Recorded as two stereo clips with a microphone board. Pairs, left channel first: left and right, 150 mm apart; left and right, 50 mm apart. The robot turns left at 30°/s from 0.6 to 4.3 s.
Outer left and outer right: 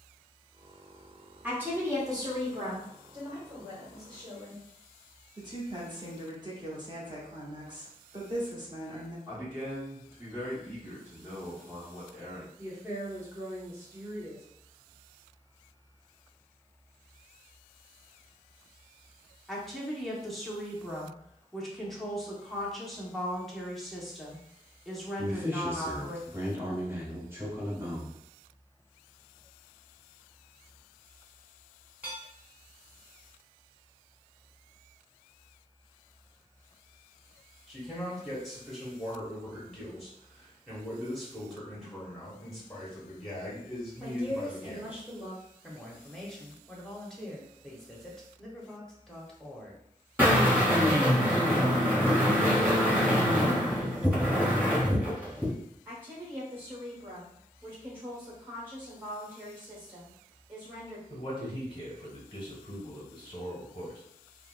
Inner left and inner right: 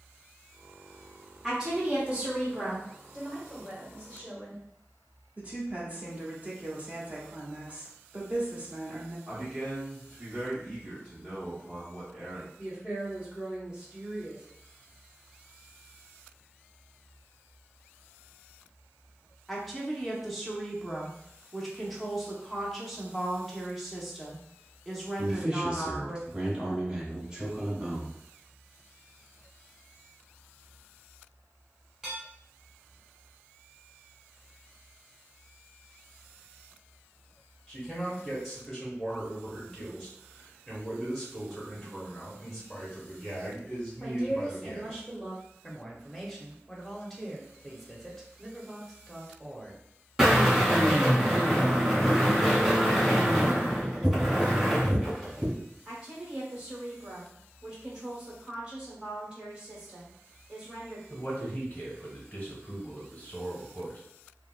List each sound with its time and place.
1.4 s a woman speaking: 15° right, 1.2 m; by 2.9 s 60° right, 1.2 m
3.1 s a woman speaking: 25° right, 1.9 m; by 4.6 s 60° right, 1.9 m
5.4 s a woman speaking: 30° right (ahead or behind), 1.0 m
9.3 s a man speaking: 15° right (ahead or behind), 1.1 m
12.6 s a woman speaking: 15° right (ahead or behind), 1.2 m
19.5 s a woman speaking: centre (ahead or behind), 0.7 m
25.2 s a man speaking: 15° right (ahead or behind), 1.2 m
32.0 s dishes clattering: 10° right (ahead or behind), 1.1 m
37.7 s a man speaking: centre (ahead or behind), 1.0 m
44.0 s a woman speaking: 10° right (ahead or behind), 0.9 m
45.6 s a woman speaking: 5° left (ahead or behind), 0.8 m
50.2 s a drill: 10° right (ahead or behind), 1.6 m
55.9 s a woman speaking: 10° right (ahead or behind), 1.5 m
61.1 s a man speaking: 35° left (ahead or behind), 1.3 m